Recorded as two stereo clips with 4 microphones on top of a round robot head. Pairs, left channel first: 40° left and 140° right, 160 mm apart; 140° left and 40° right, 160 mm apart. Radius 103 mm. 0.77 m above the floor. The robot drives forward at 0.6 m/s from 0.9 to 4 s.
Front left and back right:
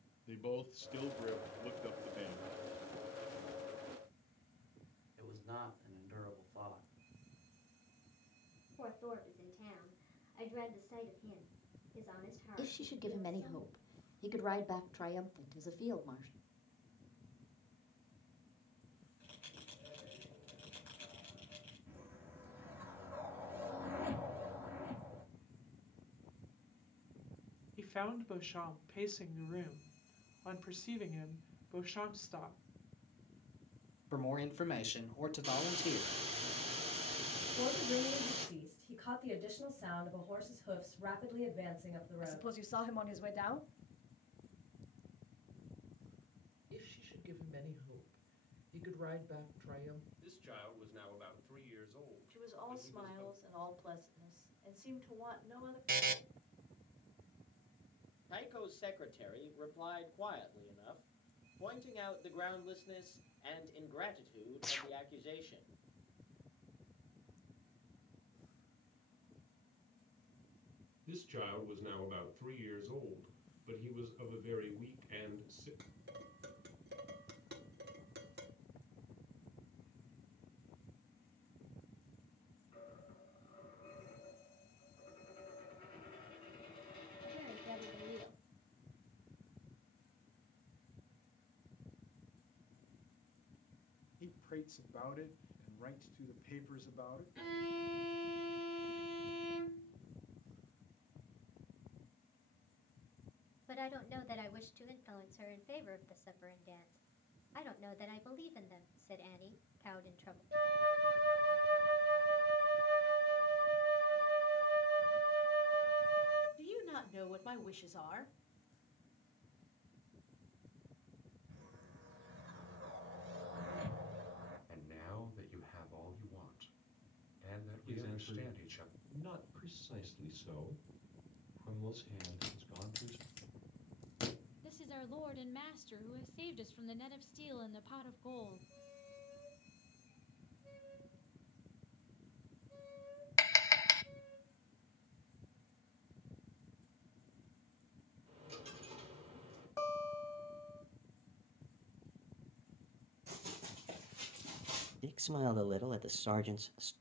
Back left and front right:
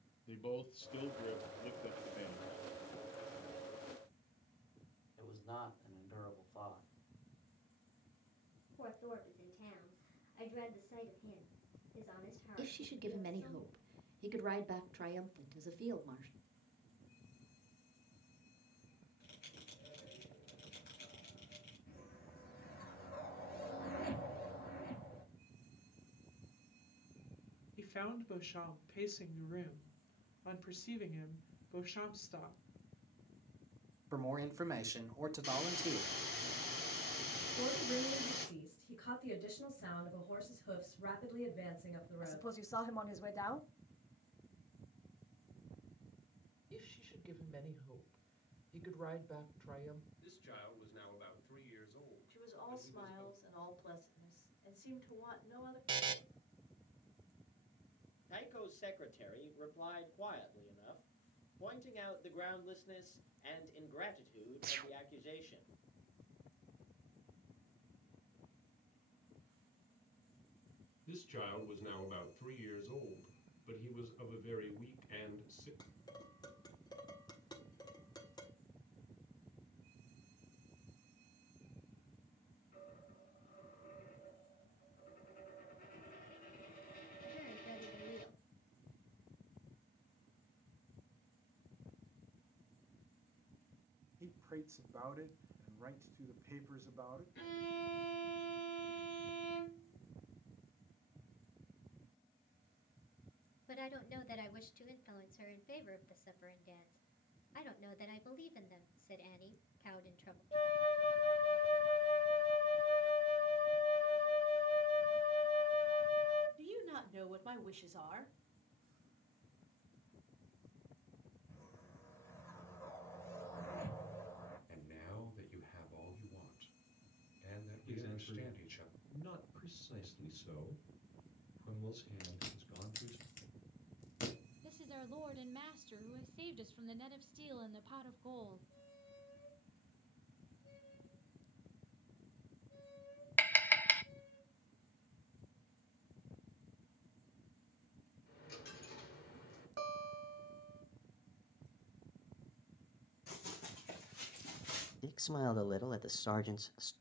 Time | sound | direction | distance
0.3 | a man speaking | 90° left | 1.0 m
5.2 | a man speaking | 160° right | 3 m
8.8 | a woman speaking | 110° left | 2.5 m
12.6 | a woman speaking | 25° right | 1.6 m
19.2 | a bell | 120° left | 6 m
21.9 | a whoosh | 145° left | 2 m
27.8 | a woman speaking | 125° left | 1.8 m
34.1 | a man speaking | 20° left | 1.4 m
35.4 | a hiss | 165° left | 4 m
37.5 | a woman speaking | 145° left | 4 m
42.2 | a woman speaking | 70° left | 1.2 m
46.7 | a woman speaking | 135° right | 2.5 m
50.2 | a man speaking | 135° left | 3.5 m
52.3 | a woman speaking | 135° left | 3.5 m
55.9 | a buzzer | 105° right | 0.8 m
58.3 | a man speaking | 100° left | 1.9 m
64.6 | a gunshot | 45° right | 0.5 m
71.1 | a man speaking | 175° left | 3.5 m
75.8 | dishes clattering | 155° right | 1.7 m
82.7 | a dropped coin | 105° left | 3.5 m
87.2 | a woman speaking | 170° left | 1.9 m
94.2 | a man speaking | 30° left | 1.1 m
97.3 | a violin | 135° left | 6 m
103.7 | a woman speaking | 115° left | 1.4 m
110.5 | a flute | 165° right | 0.6 m
116.6 | a woman speaking | straight ahead | 1.4 m
121.5 | a whoosh | 145° right | 1.2 m
124.7 | a man speaking | 115° left | 4 m
127.8 | a man speaking | 125° left | 6.5 m
132.2 | chewing | 100° left | 2.0 m
134.6 | a woman speaking | straight ahead | 0.9 m
138.7 | a squeak | 135° left | 4 m
143.4 | tapping | 75° left | 0.7 m
148.3 | a dropped coin | 165° left | 1.4 m
149.8 | a guitar | 30° right | 1.4 m
153.3 | running footsteps | 170° left | 2.5 m
155.0 | a man speaking | 170° right | 0.5 m